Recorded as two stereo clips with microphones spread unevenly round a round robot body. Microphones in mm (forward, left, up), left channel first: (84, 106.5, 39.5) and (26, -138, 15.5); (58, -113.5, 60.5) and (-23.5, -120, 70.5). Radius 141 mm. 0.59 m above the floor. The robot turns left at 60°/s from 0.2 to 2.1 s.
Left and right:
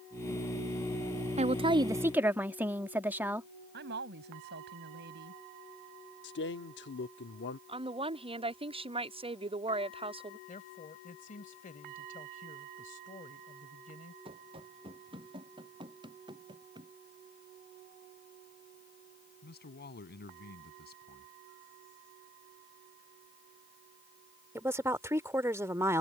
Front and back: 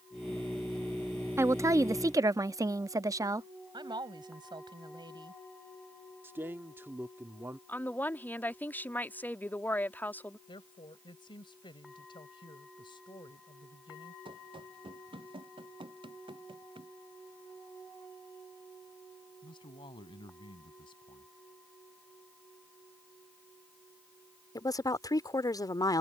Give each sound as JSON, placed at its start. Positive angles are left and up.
{"t": 1.4, "sound": "a woman speaking", "azimuth_deg": -130}
{"t": 3.7, "sound": "a woman speaking", "azimuth_deg": -155}
{"t": 6.2, "sound": "a man speaking", "azimuth_deg": 115}
{"t": 7.7, "sound": "a woman speaking", "azimuth_deg": -50}
{"t": 10.5, "sound": "a woman speaking", "azimuth_deg": 20}
{"t": 14.2, "sound": "running footsteps", "azimuth_deg": -175}
{"t": 19.4, "sound": "a man speaking", "azimuth_deg": 30}
{"t": 24.6, "sound": "a woman speaking", "azimuth_deg": -25}